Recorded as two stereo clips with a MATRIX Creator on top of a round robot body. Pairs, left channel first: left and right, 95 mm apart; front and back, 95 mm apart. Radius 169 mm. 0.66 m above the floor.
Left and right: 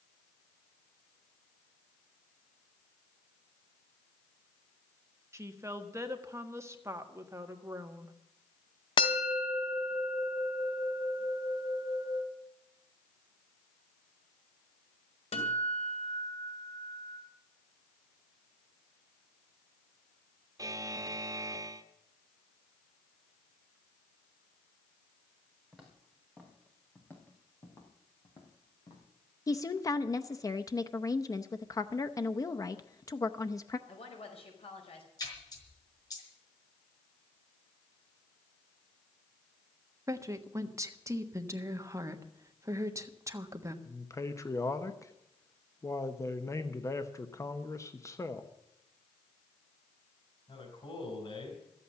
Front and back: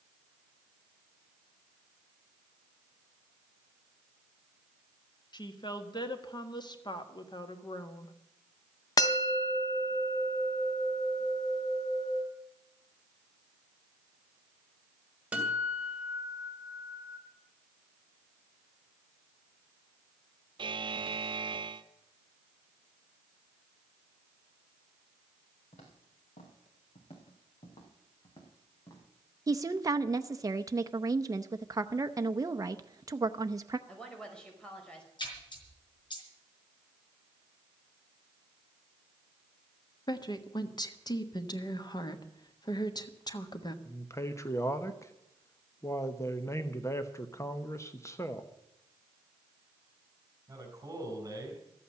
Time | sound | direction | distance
5.3 | a woman speaking | 35° right | 1.9 m
9.0 | a bell | 50° left | 2.5 m
15.3 | a guitar | 105° left | 3 m
20.6 | a buzzer | 145° right | 0.8 m
25.7 | footsteps | straight ahead | 4.5 m
29.5 | a woman speaking | 135° left | 0.8 m
33.9 | a woman speaking | 80° left | 5 m
35.2 | a splash | 40° left | 4.5 m
40.1 | a woman speaking | 35° right | 1.6 m
43.9 | a man speaking | 45° left | 1.4 m
50.5 | a man speaking | 120° left | 4.5 m